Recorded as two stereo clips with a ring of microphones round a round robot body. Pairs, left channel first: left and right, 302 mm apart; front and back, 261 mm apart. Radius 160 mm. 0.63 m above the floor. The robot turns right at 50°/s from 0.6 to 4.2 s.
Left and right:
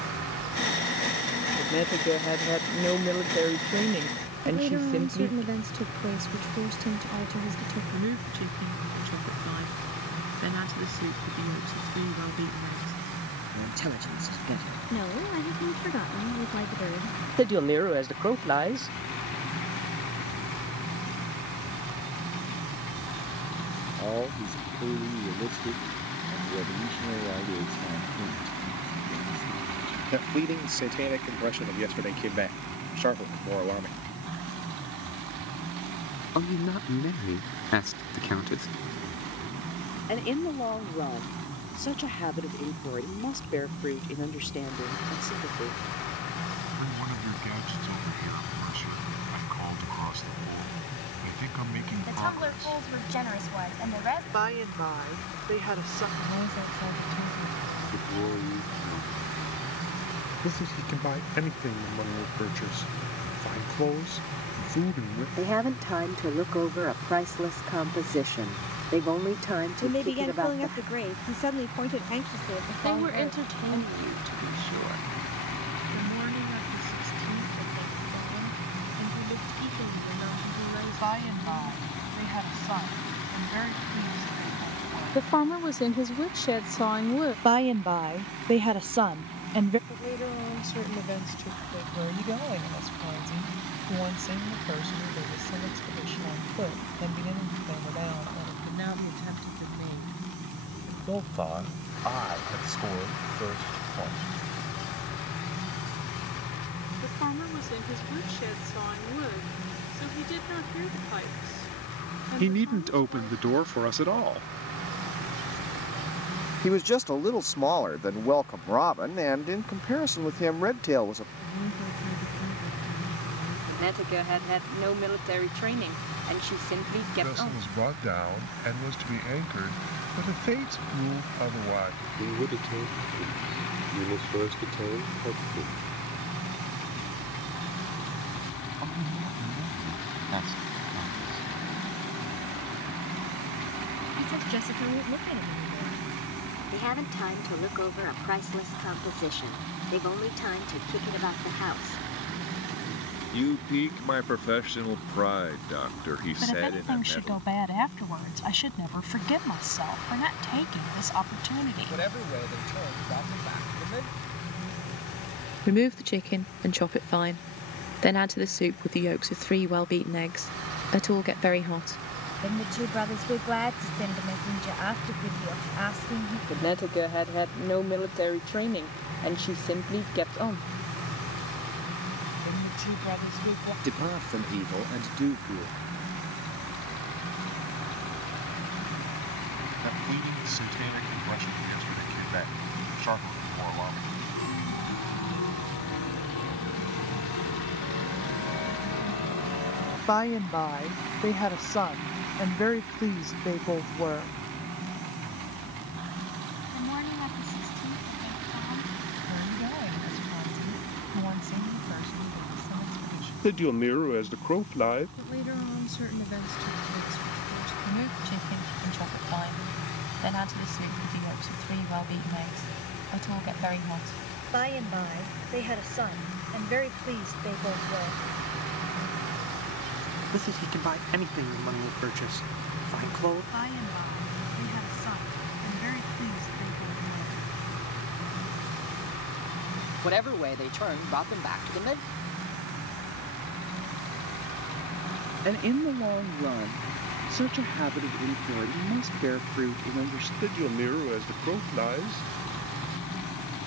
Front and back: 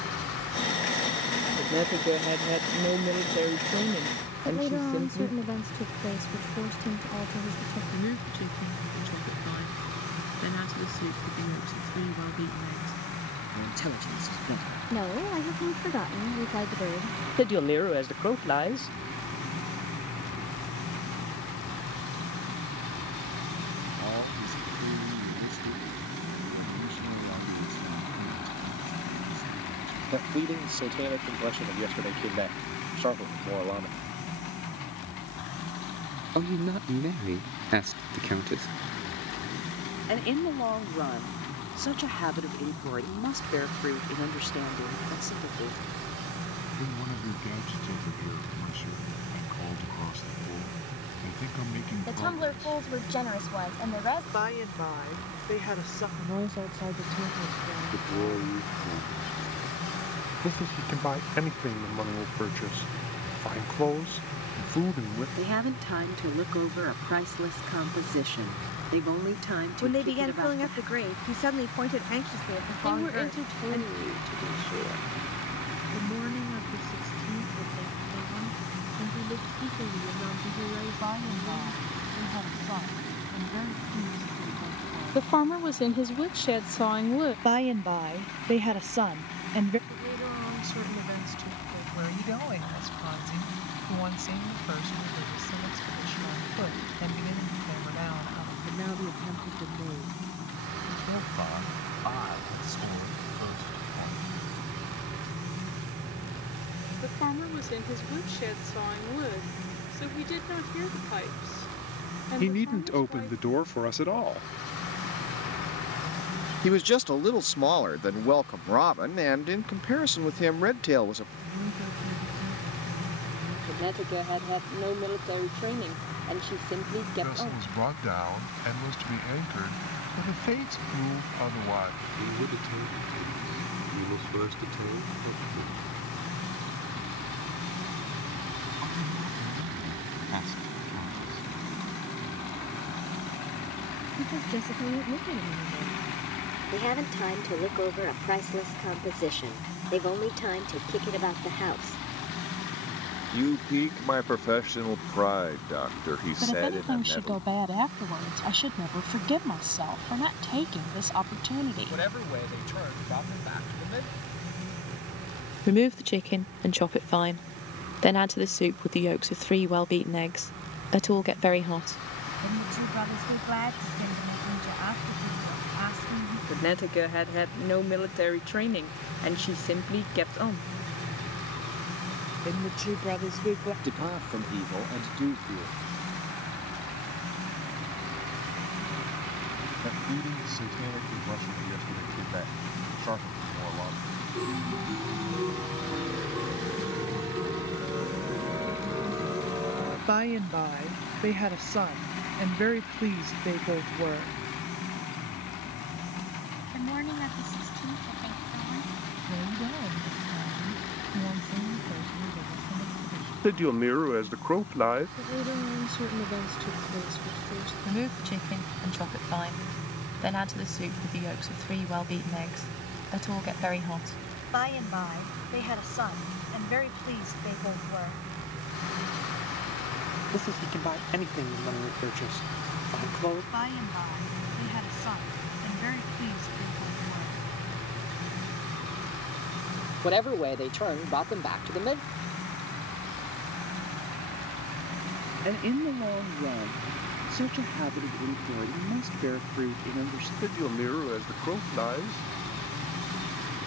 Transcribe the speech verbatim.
Agnetica had had no military training, and Later she on, simply... certain events took place which forced him to alter his determination. He moved the two kingdoms of Trumpet Five, then out of the soup with the yolks of three well-beaten eggs. Your intelligence is better. No, I have not forgotten, replied the bird. That you're nearer as the crow flies. All is clearly realistic, revolutionary ideation on point. That fleeting, satanic impression of yesterday came back, sharper, more alarming. Are you not married? Asked the Countess. And in the long run, such a habit of inquiry must bear fruit in understanding and sympathy. When one of your guests over here, Mercer, I called across the board. I think I'm making The progress. Tumbler fools were generous ones, and the rest... By and by, they had a suck noise outside the temple. The glory knowledge. Just as he can buy anything the money will purchase. Fine clothes, food, and rich. They haven't time to look over a priceless composition. They've only time to When they began filling up the grave, he suddenly pointed anxiously at the fallen earth. They were entertaining and... you, to be sure. The morning of the sixteenth of April, even the teaching the mountain to raise. By and by, they had a son, and a very pleased they both were. The farmer was in his woodshed sawing wood. By and by, they had a son, and very... Later on, certain events took place. Where are you going, asked Phronsie, who on seeing the person led a some expedition on foot, and beginning to clamber down out of... Now they attempted to move. Bill thought I had scored the first point. The farmer was in his woodshed sawing wood, so he did not hear the pipes. And he the needn't open the door for us at all. He was just a little smaller than Welcome Robin, and in comparison with him, Redtail was a... Agnetica had had no military training, and she simply kept on. The vessel was brought down and was to be anchored, but the fates moved otherwise. We would attain peace. We must first attain hopeful. Are you not married? Asked the Countess. Because Jessica won't look at him. They haven't time to look over a priceless composition. They've only time to kick it about the house. You pique my professional pride, Doctor, he but said in a But if anything should go bad afterwards, I should never forgive myself for not taking this opportunity. Whatever way they turn, brought them back to the middle. Remove the chicken and chop it fine. Then add to the soup with the yolks of three well-beaten eggs. Let all get very hot. Then the two brothers were glad to send a messenger after Phidias, asking him... Agnetica had had no military training, and she simply kept on. Then the two brothers were glad... Depart from evil and do good. That fleeting, satanic impression of yesterday came back, sharper, more alarming. By and by, they had a son, and very pleased they both were. The morning of the sixteenth of April. Where are you going, asked Phronsie, who on seeing the person led some expedition. Said you're nearer as the crow flies. But later on, certain events took place which forced... Remove the chicken and chop it fine. Then add to the soup with the yolks of three well-beaten eggs. Let all get very hot. By and by, they had a son, and very pleased they both were. Just as he can buy anything the money will purchase. Fine clothes. By and by, they had a son, and very pleased they both were. Whatever way they turned brought them back to the middle. And in the long run, such a habit of inquiry must bear fruit in understanding. You're nearer as the crow flies.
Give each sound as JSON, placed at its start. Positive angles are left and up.
{"t": 1.6, "sound": "a woman speaking", "azimuth_deg": 110}
{"t": 4.5, "sound": "a woman speaking", "azimuth_deg": -75}
{"t": 7.9, "sound": "a woman speaking", "azimuth_deg": -45}
{"t": 13.5, "sound": "a man speaking", "azimuth_deg": -50}
{"t": 14.9, "sound": "a woman speaking", "azimuth_deg": 70}
{"t": 17.4, "sound": "a man speaking", "azimuth_deg": -35}
{"t": 24.0, "sound": "a man speaking", "azimuth_deg": -175}
{"t": 30.1, "sound": "a man speaking", "azimuth_deg": -125}
{"t": 36.4, "sound": "a man speaking", "azimuth_deg": 130}
{"t": 40.1, "sound": "a woman speaking", "azimuth_deg": 25}
{"t": 46.8, "sound": "a man speaking", "azimuth_deg": -70}
{"t": 52.1, "sound": "a woman speaking", "azimuth_deg": 70}
{"t": 54.3, "sound": "a woman speaking", "azimuth_deg": -50}
{"t": 56.2, "sound": "a woman speaking", "azimuth_deg": 105}
{"t": 57.9, "sound": "a man speaking", "azimuth_deg": 55}
{"t": 60.4, "sound": "a man speaking", "azimuth_deg": 80}
{"t": 65.4, "sound": "a woman speaking", "azimuth_deg": -170}
{"t": 69.8, "sound": "a woman speaking", "azimuth_deg": 25}
{"t": 72.8, "sound": "a woman speaking", "azimuth_deg": -90}
{"t": 75.9, "sound": "a woman speaking", "azimuth_deg": -90}
{"t": 81.0, "sound": "a woman speaking", "azimuth_deg": -100}
{"t": 85.2, "sound": "a woman speaking", "azimuth_deg": 35}
{"t": 87.5, "sound": "a woman speaking", "azimuth_deg": -145}
{"t": 89.9, "sound": "a woman speaking", "azimuth_deg": 155}
{"t": 91.9, "sound": "a woman speaking", "azimuth_deg": -20}
{"t": 98.7, "sound": "a woman speaking", "azimuth_deg": -95}
{"t": 101.1, "sound": "a man speaking", "azimuth_deg": 180}
{"t": 107.0, "sound": "a woman speaking", "azimuth_deg": 45}
{"t": 112.4, "sound": "a man speaking", "azimuth_deg": -50}
{"t": 116.6, "sound": "a man speaking", "azimuth_deg": 10}
{"t": 121.4, "sound": "a woman speaking", "azimuth_deg": 145}
{"t": 123.7, "sound": "a woman speaking", "azimuth_deg": -110}
{"t": 127.2, "sound": "a man speaking", "azimuth_deg": -35}
{"t": 132.0, "sound": "a man speaking", "azimuth_deg": -160}
{"t": 138.8, "sound": "a man speaking", "azimuth_deg": -165}
{"t": 144.2, "sound": "a woman speaking", "azimuth_deg": -80}
{"t": 146.7, "sound": "a woman speaking", "azimuth_deg": 60}
{"t": 153.3, "sound": "a man speaking", "azimuth_deg": 70}
{"t": 156.4, "sound": "a woman speaking", "azimuth_deg": 110}
{"t": 161.9, "sound": "a man speaking", "azimuth_deg": 30}
{"t": 165.7, "sound": "a woman speaking", "azimuth_deg": 50}
{"t": 172.4, "sound": "a woman speaking", "azimuth_deg": 180}
{"t": 176.5, "sound": "a woman speaking", "azimuth_deg": 15}
{"t": 182.4, "sound": "a woman speaking", "azimuth_deg": 90}
{"t": 183.8, "sound": "a man speaking", "azimuth_deg": -125}
{"t": 189.8, "sound": "a man speaking", "azimuth_deg": -105}
{"t": 194.3, "sound": "a chime", "azimuth_deg": 105}
{"t": 200.1, "sound": "a woman speaking", "azimuth_deg": 160}
{"t": 206.7, "sound": "a woman speaking", "azimuth_deg": 50}
{"t": 209.3, "sound": "a woman speaking", "azimuth_deg": -105}
{"t": 213.4, "sound": "a man speaking", "azimuth_deg": 110}
{"t": 215.2, "sound": "a woman speaking", "azimuth_deg": 110}
{"t": 217.8, "sound": "a woman speaking", "azimuth_deg": 90}
{"t": 224.5, "sound": "a woman speaking", "azimuth_deg": -30}
{"t": 230.3, "sound": "a man speaking", "azimuth_deg": -60}
{"t": 233.5, "sound": "a woman speaking", "azimuth_deg": 35}
{"t": 240.0, "sound": "a man speaking", "azimuth_deg": 70}
{"t": 245.4, "sound": "a woman speaking", "azimuth_deg": -135}
{"t": 250.4, "sound": "a man speaking", "azimuth_deg": -70}